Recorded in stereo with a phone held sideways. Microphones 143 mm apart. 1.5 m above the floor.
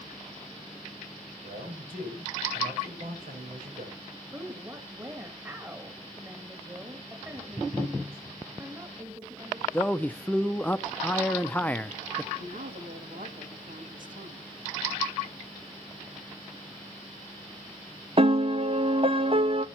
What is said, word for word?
Well, you do, and I'll keep monitoring you as you go. Who, what, where, how? demanded Will, apparently confused. I'm not able to understand. Though he flew up higher and higher. The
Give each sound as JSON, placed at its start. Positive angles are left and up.
{"t": 1.4, "sound": "a man speaking", "side_deg": -85, "distance_m": 7.5}
{"t": 4.3, "sound": "a woman speaking", "side_deg": -20, "distance_m": 3.0}
{"t": 9.7, "sound": "a man speaking", "side_deg": 10, "distance_m": 0.7}
{"t": 12.3, "sound": "a woman speaking", "side_deg": -65, "distance_m": 2.5}
{"t": 18.2, "sound": "a piano", "side_deg": -40, "distance_m": 0.7}